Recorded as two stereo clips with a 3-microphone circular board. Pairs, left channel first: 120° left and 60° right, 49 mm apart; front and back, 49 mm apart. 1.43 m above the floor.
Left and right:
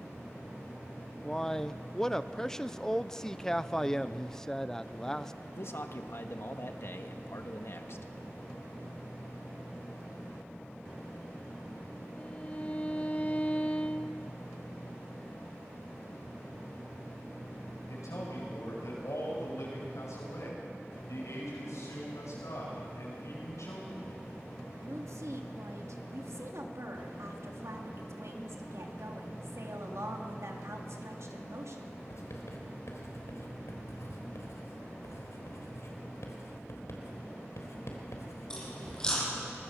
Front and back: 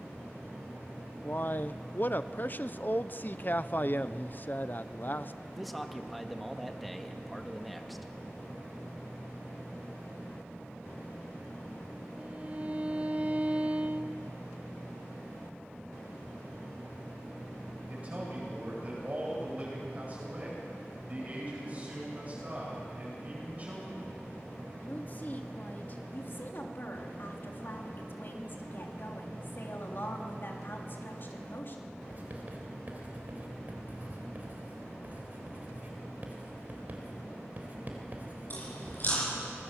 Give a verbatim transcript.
Why, what a precious old sea calf I am, he said at last. This occupied them all that day and part of the next. And tell me, Lord, that all the living pass away, the aged soon must die, and even children. Don't see, White. We've seen a bird, after flapping its wings to get going, sail along with that outstretched emotion.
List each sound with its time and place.
1.2 s a man speaking: 40° left, 0.7 m
5.5 s a man speaking: 90° left, 1.5 m
12.2 s a violin: 155° left, 1.0 m
17.9 s a man speaking: 120° left, 9 m
24.8 s a woman speaking: 55° right, 2 m
26.1 s a woman speaking: 45° right, 3 m
32.1 s writing: 125° left, 3.5 m
38.5 s chewing: 45° left, 8.5 m